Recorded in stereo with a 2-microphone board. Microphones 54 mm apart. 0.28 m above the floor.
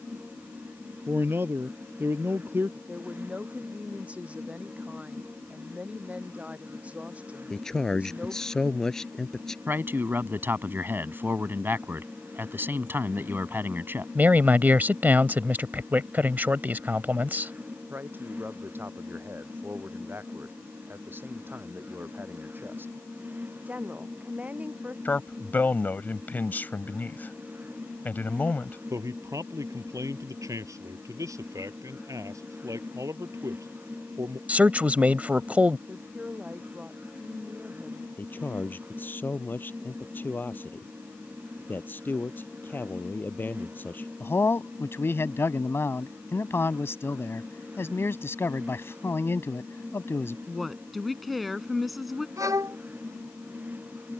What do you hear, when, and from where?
1.1 s a man speaking: 40° right (ahead or behind)
2.9 s a woman speaking: 25° right (ahead or behind)
7.5 s a man speaking: 10° left (ahead or behind)
9.7 s a man speaking: 40° right (ahead or behind)
14.2 s a man speaking: 35° right (ahead or behind)
17.9 s a man speaking: 40° right (ahead or behind)
23.6 s a woman speaking: 30° right (ahead or behind)
25.1 s a man speaking: 35° left (ahead or behind)
28.9 s a man speaking: 80° right
34.5 s a man speaking: 25° right (ahead or behind)
35.9 s a woman speaking: 25° right (ahead or behind)
38.2 s a man speaking: 40° left (ahead or behind)
44.2 s a man speaking: 50° left (ahead or behind)
50.5 s a woman speaking: centre (ahead or behind)
52.4 s a violin: 80° right